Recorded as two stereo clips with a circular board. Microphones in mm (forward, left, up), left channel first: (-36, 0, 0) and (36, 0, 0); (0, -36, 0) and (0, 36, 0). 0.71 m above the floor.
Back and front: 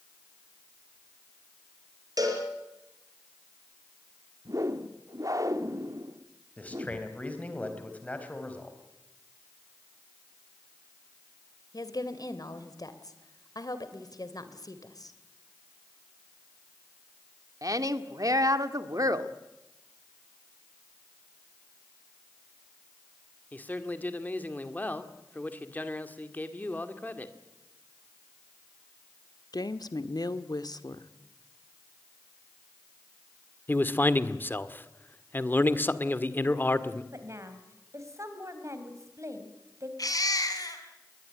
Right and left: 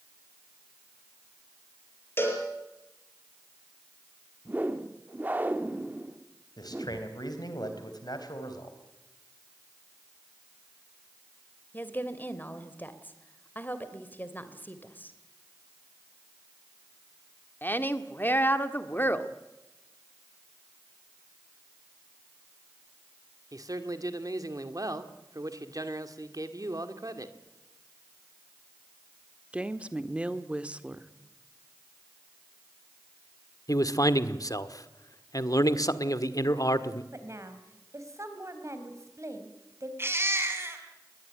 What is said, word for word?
This train of reasoning led to its natural result. He has given in all his debts. I hope at least he has not deceived us. Anywhere out of the world. He certainly did amazingly well, for which he generously gave you all the credit. James McNeill Whistler. He was finding himself and learning something of the inner art of... But now, if some more men would split, they...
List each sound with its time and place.
2.2 s a cowbell: 30° right, 6.5 m
4.5 s a whoosh: 30° left, 1.7 m
6.6 s a man speaking: 110° right, 3.5 m
11.7 s a woman speaking: 150° right, 2.5 m
17.6 s a woman speaking: 30° right, 1.9 m
23.5 s a man speaking: 115° left, 2 m
29.5 s a woman speaking: 165° left, 1.6 m
33.7 s a man speaking: 120° right, 1.5 m
37.1 s a woman speaking: 45° left, 4 m
40.0 s a baby crying: 145° left, 4.5 m